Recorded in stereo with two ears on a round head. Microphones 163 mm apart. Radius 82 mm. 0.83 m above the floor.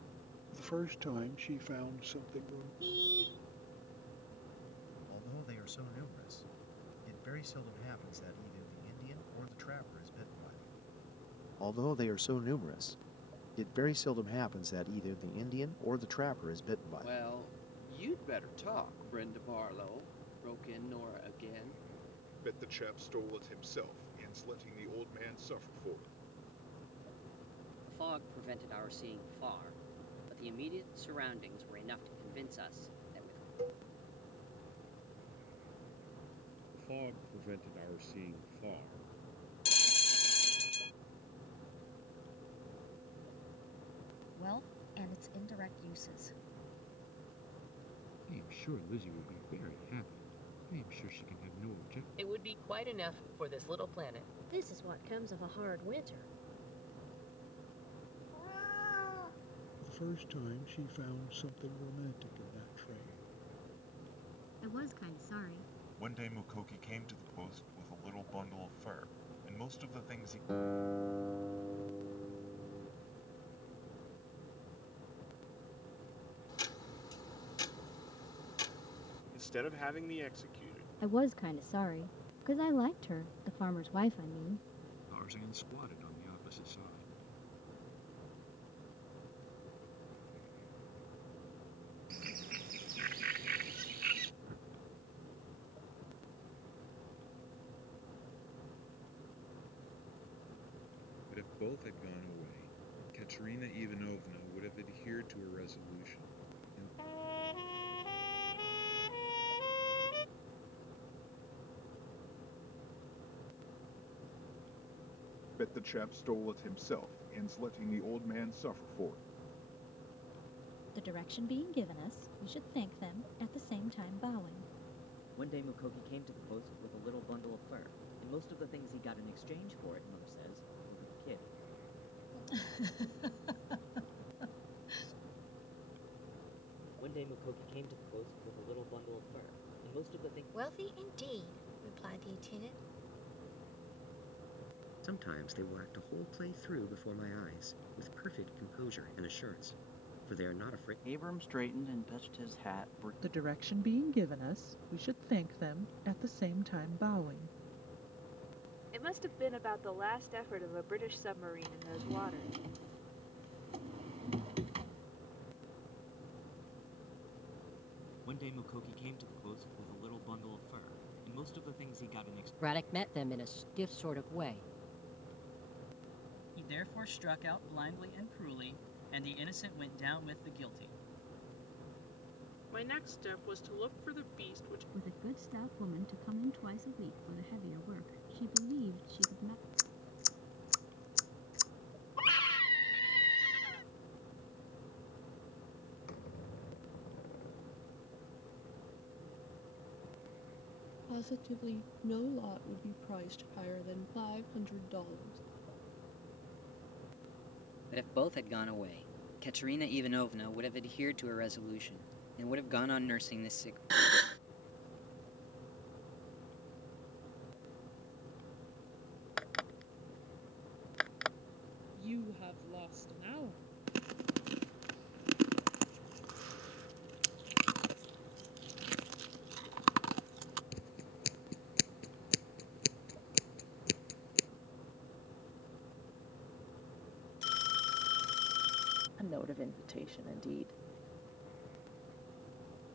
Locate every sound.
0.5 s a man speaking: 5° left (ahead or behind); by 2.7 s 70° right (ahead or behind)
2.8 s a car horn: 20° right (ahead or behind)
5.1 s a man speaking: 70° left (ahead or behind)
11.6 s a man speaking: 25° left (ahead or behind)
17.0 s a woman speaking: 40° left (ahead or behind)
22.4 s a man speaking: 55° right (ahead or behind)
27.9 s a man speaking: 50° right (ahead or behind)
33.6 s a cowbell: 35° right (ahead or behind)
36.7 s a man speaking: 55° right (ahead or behind)
39.6 s a bell: 30° left (ahead or behind)
44.4 s a woman speaking: 50° left (ahead or behind)
48.3 s a man speaking: 50° left (ahead or behind)
52.2 s a man speaking: 5° right (ahead or behind)
54.5 s a woman speaking: 55° right (ahead or behind)
58.3 s a cat meowing: 25° left (ahead or behind)
59.8 s a man speaking: 35° left (ahead or behind)
64.6 s a woman speaking: 70° left (ahead or behind)
66.0 s a man speaking: 5° left (ahead or behind)
70.5 s a guitar: 5° right (ahead or behind)
76.5 s ticking: 20° left (ahead or behind)
79.3 s a man speaking: 5° left (ahead or behind)
81.0 s a woman speaking: 25° left (ahead or behind)
85.1 s a man speaking: 55° left (ahead or behind)
92.1 s a bird: 55° right (ahead or behind)
94.4 s a whoosh: 50° right (ahead or behind)
101.3 s a man speaking: 55° left (ahead or behind)
107.0 s a trumpet: 25° left (ahead or behind)
115.6 s a man speaking: 15° left (ahead or behind)
121.0 s a woman speaking: 30° left (ahead or behind)
125.4 s a man speaking: 60° left (ahead or behind)
132.3 s a giggle: 25° left (ahead or behind)
137.0 s a man speaking: 40° left (ahead or behind)
140.5 s a woman speaking: centre (ahead or behind)
145.0 s a man speaking: 80° left
151.1 s a man speaking: 10° left (ahead or behind)
153.2 s a woman speaking: 55° right (ahead or behind)
158.9 s a woman speaking: 10° right (ahead or behind)
161.6 s a drawer: 35° right (ahead or behind)
168.2 s a man speaking: 30° left (ahead or behind)
172.6 s a man speaking: 5° left (ahead or behind)
176.6 s a man speaking: 75° left (ahead or behind)
182.7 s a woman speaking: 65° left (ahead or behind)
184.9 s a woman speaking: 75° right (ahead or behind)
188.6 s ticking: 85° left
192.2 s a scream: 25° left (ahead or behind)
196.1 s a squeak: 55° left (ahead or behind)
201.1 s a woman speaking: 35° left (ahead or behind)
207.9 s a man speaking: 45° left (ahead or behind)
213.9 s a gasp: 65° right (ahead or behind)
219.4 s an alarm clock: 5° left (ahead or behind)
222.0 s a woman speaking: 35° right (ahead or behind)
223.9 s chewing: 85° right
230.7 s scissors: 55° left (ahead or behind)
237.4 s a phone ringing: 65° left (ahead or behind)
239.2 s a woman speaking: 5° right (ahead or behind)